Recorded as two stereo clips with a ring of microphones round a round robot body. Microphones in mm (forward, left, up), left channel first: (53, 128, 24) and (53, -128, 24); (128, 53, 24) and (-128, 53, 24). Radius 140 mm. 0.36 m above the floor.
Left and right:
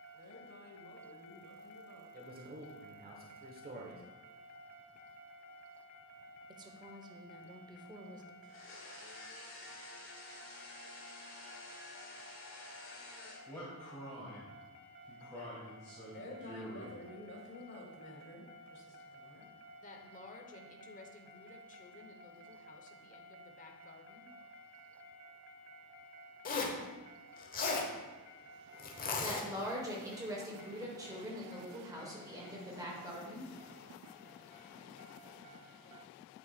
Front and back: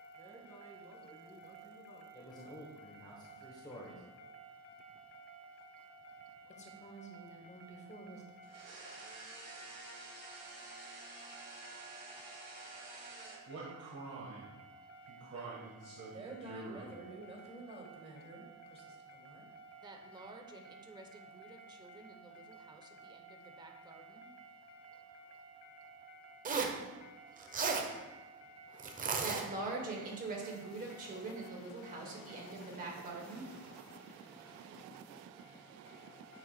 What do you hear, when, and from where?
0.1 s a woman speaking: 75° left, 3 m
2.1 s a man speaking: 65° right, 1.0 m
6.5 s a woman speaking: 30° right, 0.9 m
8.4 s a blender: 125° left, 3 m
13.5 s a man speaking: 170° left, 1.5 m
16.1 s a woman speaking: 120° left, 2 m
19.8 s a woman speaking: 120° left, 0.9 m
26.4 s a zipper: 135° left, 0.9 m
29.2 s a woman speaking: 155° right, 1.5 m